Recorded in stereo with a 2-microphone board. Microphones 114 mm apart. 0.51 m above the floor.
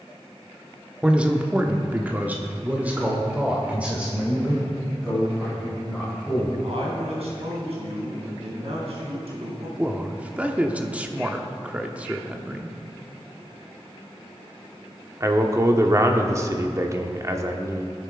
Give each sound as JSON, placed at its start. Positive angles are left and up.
{"t": 1.0, "sound": "a man speaking", "side_deg": -10, "distance_m": 1.2}
{"t": 6.6, "sound": "a man speaking", "side_deg": -70, "distance_m": 4.0}
{"t": 9.8, "sound": "a man speaking", "side_deg": -15, "distance_m": 0.9}
{"t": 15.2, "sound": "a man speaking", "side_deg": -30, "distance_m": 1.0}